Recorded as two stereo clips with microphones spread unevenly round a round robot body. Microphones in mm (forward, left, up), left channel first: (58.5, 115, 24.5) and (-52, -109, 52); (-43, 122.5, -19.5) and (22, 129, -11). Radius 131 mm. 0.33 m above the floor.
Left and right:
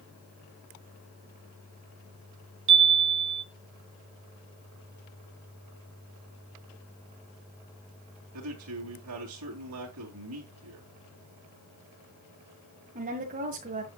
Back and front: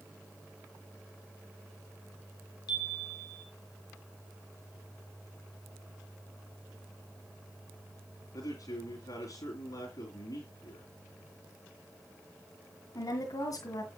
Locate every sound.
2.7 s a chime: 120° right, 1.3 m
8.3 s a man speaking: 140° right, 3.5 m
12.9 s a woman speaking: 175° right, 2 m